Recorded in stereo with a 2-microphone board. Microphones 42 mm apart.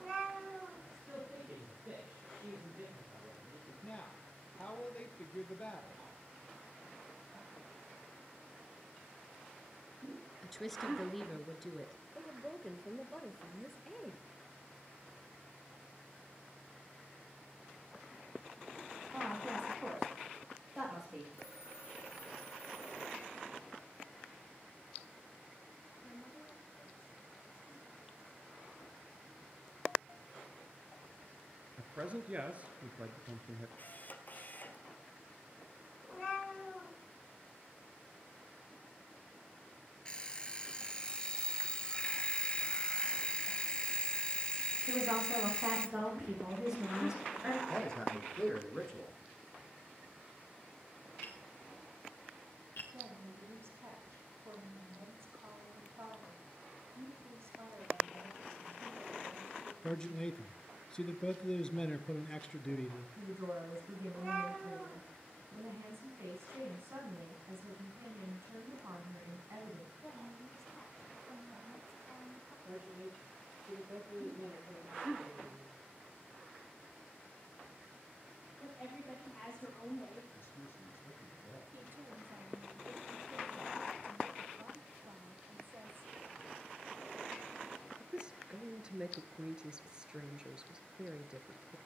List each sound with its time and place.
0.8 s a man speaking: 10° right (ahead or behind), 7 m; by 3.7 s 20° right (ahead or behind), 10.5 m
3.8 s a woman speaking: 35° left (ahead or behind), 2.5 m
10.4 s a woman speaking: 5° left (ahead or behind), 1.3 m
12.2 s a woman speaking: 5° left (ahead or behind), 1.6 m
19.1 s a woman speaking: 5° right (ahead or behind), 9 m
21.3 s a phone ringing: 75° left (ahead or behind), 5 m
26.0 s a woman speaking: 15° left (ahead or behind), 8 m
31.8 s a man speaking: 30° right (ahead or behind), 1.3 m
33.8 s a camera shutter: 45° left (ahead or behind), 1.8 m
40.0 s an alarm clock: 25° left (ahead or behind), 1.0 m
44.9 s a woman speaking: 15° right (ahead or behind), 8 m
47.7 s a man speaking: 20° left (ahead or behind), 5 m
51.2 s tapping: 75° left (ahead or behind), 3.5 m
52.9 s a woman speaking: 65° right (ahead or behind), 5 m
59.8 s a man speaking: 20° left (ahead or behind), 1.2 m
63.2 s a woman speaking: 70° right (ahead or behind), 7.5 m
70.0 s a woman speaking: 10° left (ahead or behind), 5.5 m
72.7 s a man speaking: 50° right (ahead or behind), 9.5 m
78.6 s a woman speaking: 25° left (ahead or behind), 7 m
80.3 s a man speaking: 60° left (ahead or behind), 4.5 m
81.7 s a woman speaking: 55° right (ahead or behind), 3 m
88.0 s a woman speaking: 20° right (ahead or behind), 1.4 m